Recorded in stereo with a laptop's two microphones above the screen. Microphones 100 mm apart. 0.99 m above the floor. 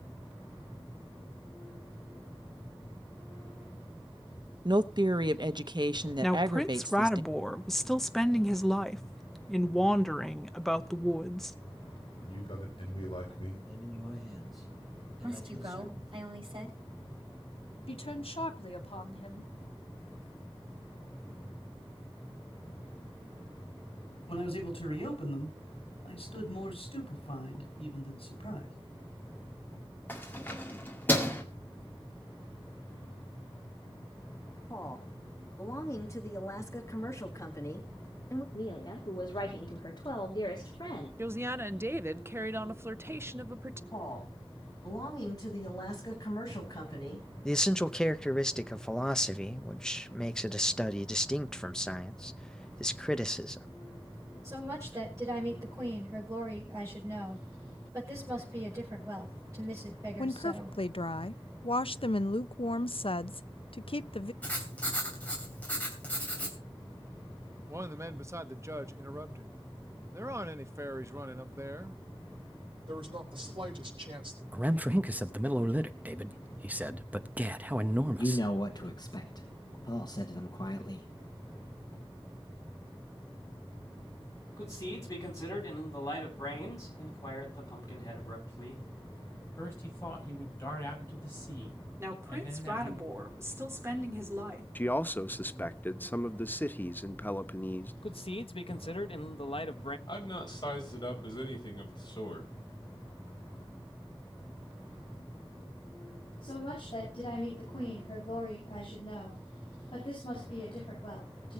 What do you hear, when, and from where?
4.7 s a woman speaking: 50° right (ahead or behind), 1.0 m
6.2 s a woman speaking: centre (ahead or behind), 0.7 m
12.2 s a man speaking: 60° left (ahead or behind), 3.5 m
13.6 s a man speaking: centre (ahead or behind), 5 m
15.2 s a woman speaking: 60° right (ahead or behind), 5 m
17.9 s a woman speaking: 75° left (ahead or behind), 2.5 m
24.3 s a man speaking: 70° left (ahead or behind), 6 m
30.1 s keys jangling: 20° left (ahead or behind), 1.9 m
34.7 s a woman speaking: 25° left (ahead or behind), 1.7 m
38.5 s a woman speaking: 45° left (ahead or behind), 2.5 m
41.2 s a woman speaking: 25° right (ahead or behind), 0.7 m
43.9 s a woman speaking: 40° left (ahead or behind), 7.5 m
47.5 s a man speaking: 5° left (ahead or behind), 0.7 m
54.4 s a woman speaking: 35° right (ahead or behind), 5 m
60.2 s a woman speaking: 65° left (ahead or behind), 0.5 m
64.4 s writing: 15° left (ahead or behind), 3 m
67.7 s a man speaking: 30° right (ahead or behind), 1.2 m
72.9 s a woman speaking: 60° right (ahead or behind), 4.5 m
74.5 s a man speaking: 20° right (ahead or behind), 0.7 m
78.2 s a man speaking: 45° left (ahead or behind), 1.5 m
84.6 s a man speaking: 35° left (ahead or behind), 9.5 m
89.6 s a man speaking: 25° left (ahead or behind), 6.5 m
92.0 s a woman speaking: 30° right (ahead or behind), 3.5 m
94.8 s a man speaking: 20° left (ahead or behind), 1.0 m
98.0 s a man speaking: 70° left (ahead or behind), 1.1 m
100.1 s a man speaking: 45° left (ahead or behind), 4 m
106.4 s a woman speaking: 55° left (ahead or behind), 8 m